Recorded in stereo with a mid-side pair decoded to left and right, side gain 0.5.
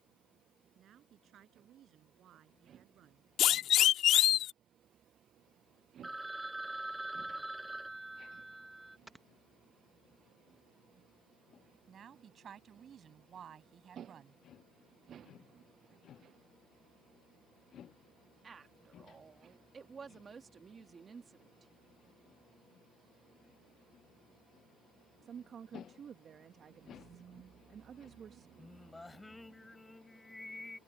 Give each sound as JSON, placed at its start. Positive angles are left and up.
{"t": 0.8, "sound": "a woman speaking", "azimuth_deg": -60}
{"t": 3.4, "sound": "a siren", "azimuth_deg": 65}
{"t": 6.0, "sound": "a phone ringing", "azimuth_deg": -10}
{"t": 9.1, "sound": "snoring", "azimuth_deg": -15}
{"t": 11.9, "sound": "a woman speaking", "azimuth_deg": -50}
{"t": 18.4, "sound": "a woman speaking", "azimuth_deg": -35}
{"t": 25.2, "sound": "a woman speaking", "azimuth_deg": -50}
{"t": 28.6, "sound": "singing", "azimuth_deg": 15}